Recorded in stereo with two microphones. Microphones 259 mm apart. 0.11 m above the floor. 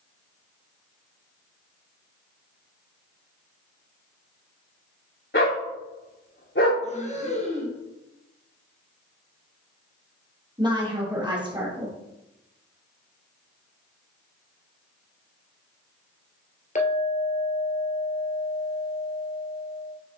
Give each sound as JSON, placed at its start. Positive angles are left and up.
{"t": 5.3, "sound": "a dog barking", "side_deg": 45, "distance_m": 3.0}
{"t": 6.8, "sound": "breathing", "side_deg": 25, "distance_m": 1.4}
{"t": 10.6, "sound": "a woman speaking", "side_deg": -15, "distance_m": 3.0}
{"t": 16.8, "sound": "a clink", "side_deg": 30, "distance_m": 1.3}